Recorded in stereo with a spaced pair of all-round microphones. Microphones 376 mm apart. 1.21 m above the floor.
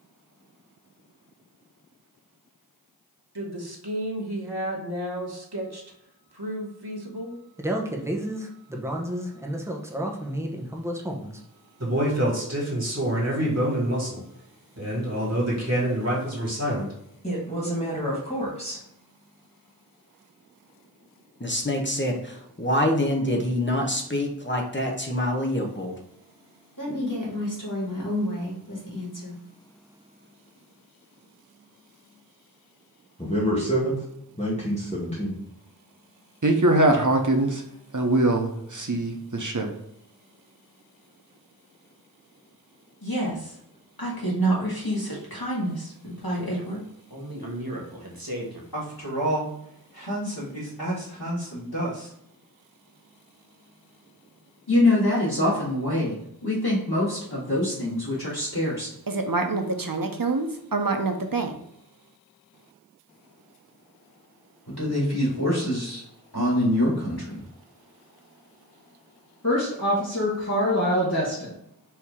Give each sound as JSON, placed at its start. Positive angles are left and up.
{"t": 3.4, "sound": "a woman speaking", "side_deg": -85, "distance_m": 1.1}
{"t": 7.6, "sound": "a man speaking", "side_deg": -5, "distance_m": 0.8}
{"t": 11.8, "sound": "a man speaking", "side_deg": -40, "distance_m": 2.0}
{"t": 17.2, "sound": "a woman speaking", "side_deg": 15, "distance_m": 1.5}
{"t": 21.4, "sound": "a man speaking", "side_deg": 30, "distance_m": 0.8}
{"t": 26.8, "sound": "a woman speaking", "side_deg": 55, "distance_m": 1.9}
{"t": 33.2, "sound": "a man speaking", "side_deg": 20, "distance_m": 1.0}
{"t": 36.4, "sound": "a man speaking", "side_deg": -50, "distance_m": 0.8}
{"t": 43.0, "sound": "a woman speaking", "side_deg": 65, "distance_m": 1.7}
{"t": 47.1, "sound": "a man speaking", "side_deg": -65, "distance_m": 1.3}
{"t": 48.7, "sound": "a man speaking", "side_deg": 75, "distance_m": 2.0}
{"t": 54.7, "sound": "a woman speaking", "side_deg": 80, "distance_m": 2.0}
{"t": 59.1, "sound": "a woman speaking", "side_deg": -60, "distance_m": 0.6}
{"t": 64.7, "sound": "a man speaking", "side_deg": 80, "distance_m": 2.5}
{"t": 69.4, "sound": "a woman speaking", "side_deg": 45, "distance_m": 1.1}